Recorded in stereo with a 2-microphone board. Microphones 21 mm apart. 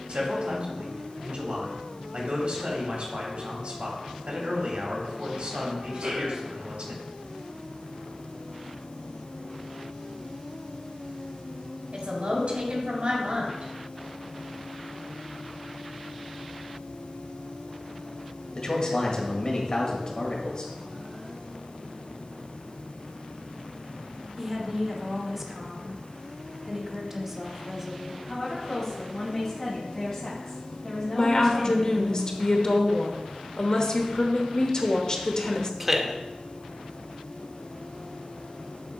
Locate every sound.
0.1 s a man speaking: 55° right (ahead or behind), 2.5 m
5.9 s a man speaking: 75° right (ahead or behind), 3.5 m
11.9 s a woman speaking: 65° right (ahead or behind), 3 m
18.6 s a man speaking: 40° left (ahead or behind), 1.6 m
24.4 s a woman speaking: 15° right (ahead or behind), 1.2 m
28.3 s a woman speaking: 35° left (ahead or behind), 2 m
31.2 s a woman speaking: 40° left (ahead or behind), 1.0 m
35.8 s a man speaking: 10° right (ahead or behind), 0.8 m